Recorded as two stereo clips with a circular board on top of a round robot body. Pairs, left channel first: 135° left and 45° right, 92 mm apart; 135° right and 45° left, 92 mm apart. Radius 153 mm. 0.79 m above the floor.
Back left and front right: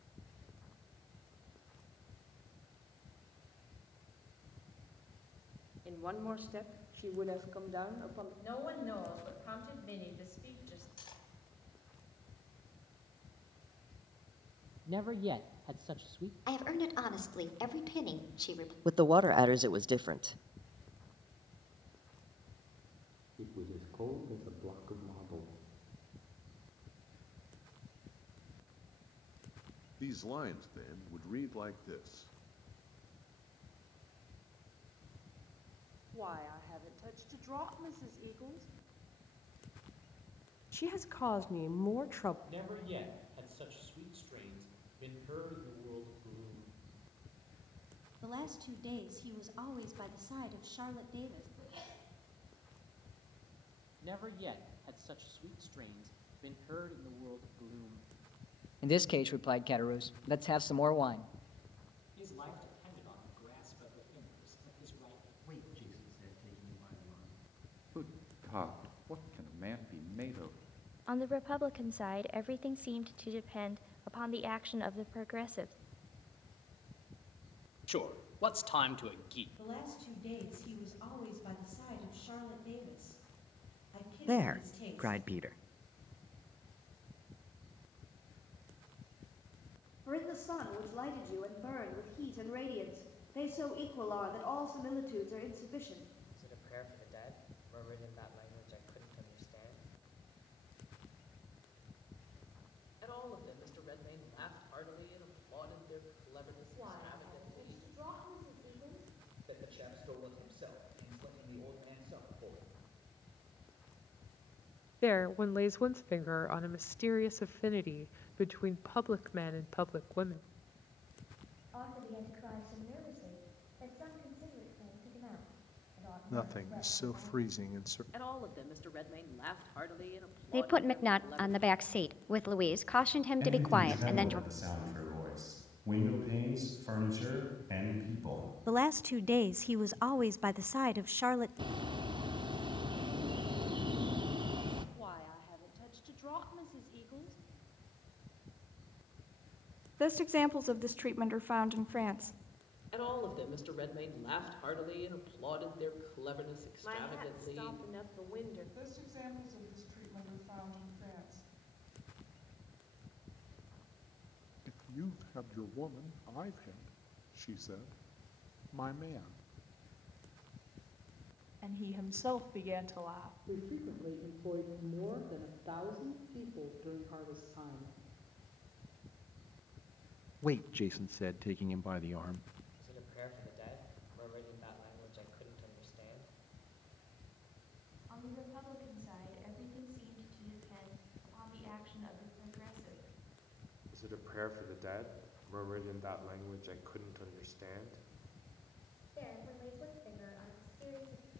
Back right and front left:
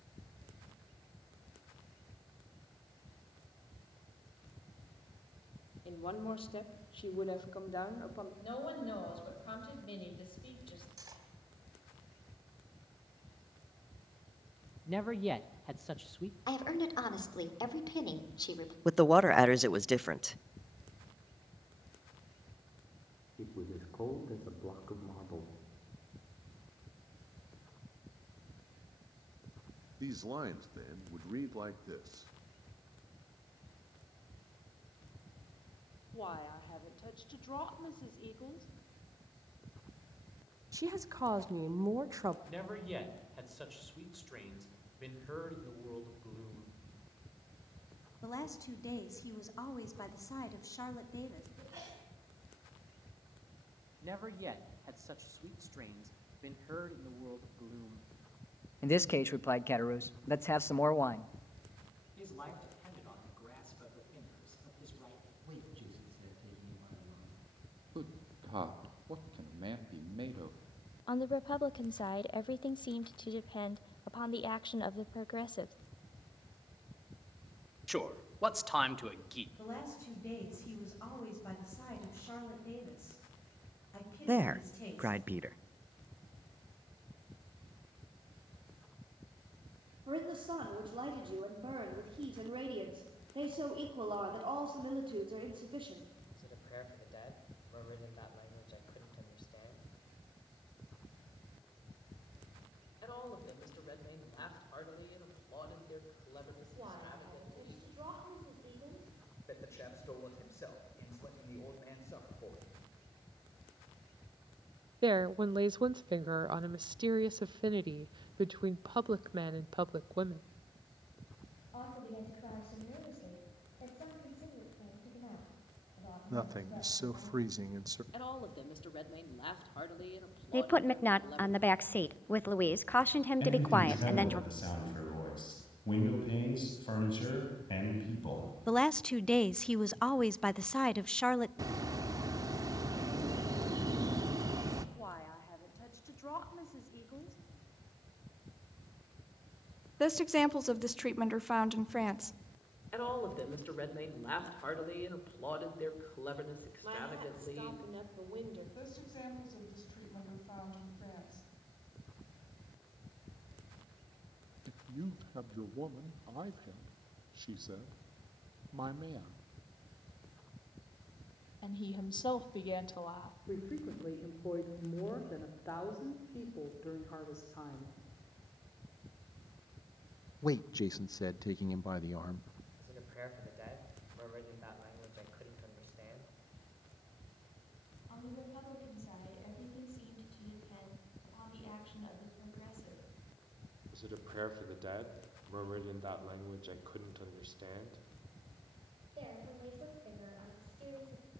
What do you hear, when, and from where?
5.8 s a woman speaking: 130° right, 2.5 m; by 8.3 s 80° right, 2.5 m
8.4 s a woman speaking: 160° right, 5 m
11.0 s cutlery clinking: 95° left, 3.5 m
14.9 s a man speaking: 50° right, 0.9 m
16.5 s a woman speaking: straight behind, 2 m
18.9 s a man speaking: 40° right, 0.5 m
23.4 s a man speaking: 70° right, 3 m
30.0 s a man speaking: 90° left, 1.0 m
36.1 s a woman speaking: 100° right, 2 m
40.7 s a woman speaking: 80° left, 1.2 m
42.5 s a man speaking: 45° right, 4.5 m
48.2 s a woman speaking: 85° right, 3 m
51.6 s a sneeze: 15° right, 9.5 m
54.0 s a man speaking: 10° right, 1.9 m
58.8 s a man speaking: 160° left, 0.8 m
62.2 s a man speaking: 150° left, 8.5 m
65.4 s a man speaking: 60° left, 6 m
68.0 s a man speaking: 20° left, 1.5 m
71.1 s a woman speaking: 120° right, 0.7 m
77.9 s a man speaking: 135° left, 1.4 m
79.6 s a woman speaking: 160° left, 5.5 m
84.3 s a man speaking: straight ahead, 0.7 m
90.1 s a woman speaking: 70° left, 3 m
96.3 s a man speaking: 175° right, 4 m
103.0 s a woman speaking: straight behind, 4.5 m
106.8 s a woman speaking: 5° left, 4.5 m
109.5 s a man speaking: 75° right, 3.5 m
115.0 s a woman speaking: 70° left, 0.6 m
121.7 s a woman speaking: 125° right, 5 m
126.3 s a man speaking: 85° left, 1.0 m
128.1 s a woman speaking: 155° right, 2 m
130.5 s a woman speaking: 170° right, 0.9 m
133.4 s a man speaking: 100° right, 5 m
138.7 s a woman speaking: 65° right, 0.6 m
141.6 s a bird: 10° right, 1.2 m
144.9 s a woman speaking: 165° left, 3 m
150.0 s a woman speaking: 35° right, 1.0 m
152.9 s a woman speaking: 155° left, 3.5 m
156.8 s a woman speaking: 65° left, 3.5 m
158.8 s a woman speaking: 95° right, 7 m
164.7 s a man speaking: 80° left, 1.2 m
171.6 s a woman speaking: 105° right, 1.7 m
173.5 s a woman speaking: 75° right, 3 m
180.4 s a man speaking: 165° right, 0.6 m
182.8 s a man speaking: 110° left, 4 m
188.1 s a woman speaking: 125° right, 7 m
193.9 s a man speaking: 10° left, 2.5 m
199.2 s a woman speaking: 70° left, 4 m